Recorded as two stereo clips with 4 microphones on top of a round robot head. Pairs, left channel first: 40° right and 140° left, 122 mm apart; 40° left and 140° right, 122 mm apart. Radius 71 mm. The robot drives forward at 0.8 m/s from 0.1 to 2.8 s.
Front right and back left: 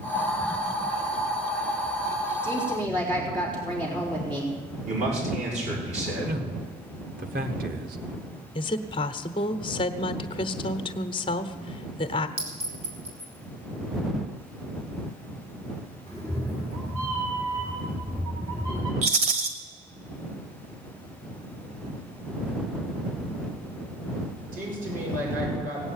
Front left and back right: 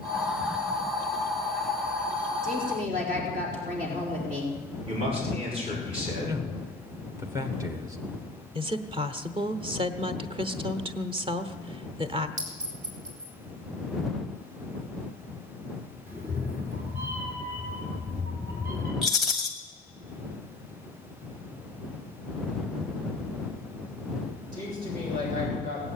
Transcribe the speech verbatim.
Seems to me like I forgot to bring it home with me. You must answer, he said. The fact is... Is it possible, said Monte Cristo to himself, that I... Seems to me like I forgot...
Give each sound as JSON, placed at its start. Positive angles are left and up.
{"t": 2.4, "sound": "a woman speaking", "azimuth_deg": -165, "distance_m": 4.5}
{"t": 4.8, "sound": "a man speaking", "azimuth_deg": 175, "distance_m": 6.5}
{"t": 6.3, "sound": "a man speaking", "azimuth_deg": 155, "distance_m": 1.3}
{"t": 8.6, "sound": "a woman speaking", "azimuth_deg": -90, "distance_m": 0.9}
{"t": 12.4, "sound": "a clink", "azimuth_deg": -175, "distance_m": 4.0}
{"t": 16.1, "sound": "a cat meowing", "azimuth_deg": -155, "distance_m": 3.5}
{"t": 19.0, "sound": "a rattle", "azimuth_deg": 130, "distance_m": 1.3}
{"t": 24.5, "sound": "a woman speaking", "azimuth_deg": 165, "distance_m": 7.0}